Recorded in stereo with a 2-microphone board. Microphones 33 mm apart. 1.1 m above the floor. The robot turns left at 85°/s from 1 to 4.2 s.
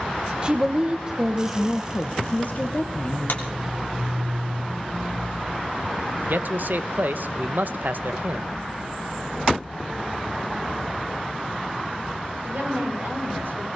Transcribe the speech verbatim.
She believed there was no hope of Mister Wetmore. To get to a safe place, we must pass their home. The young man's enemies would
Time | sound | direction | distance
0.4 | a woman speaking | 145° right | 0.8 m
3.3 | a clap | 75° left (ahead or behind) | 2.5 m
6.2 | a man speaking | 65° right (ahead or behind) | 0.9 m
12.3 | a woman speaking | 75° right (ahead or behind) | 4 m